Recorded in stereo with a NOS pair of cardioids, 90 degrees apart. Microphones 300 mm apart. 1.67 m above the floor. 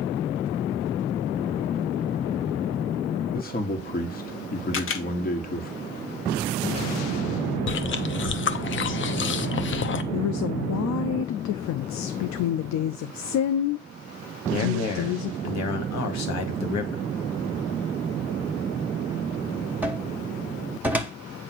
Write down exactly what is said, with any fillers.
This humble priest, he predicted one day to There is a wide difference between the days of sin They're and there, the days of and they're on our side of the river.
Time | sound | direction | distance
3.3 | a man speaking | 30° left | 1.8 m
4.7 | a camera shutter | 45° left | 1.4 m
7.7 | chewing | 40° left | 0.9 m
10.1 | a woman speaking | 70° left | 0.6 m
14.5 | a man speaking | 65° left | 2 m
19.8 | a cupboard door | 5° right | 1.3 m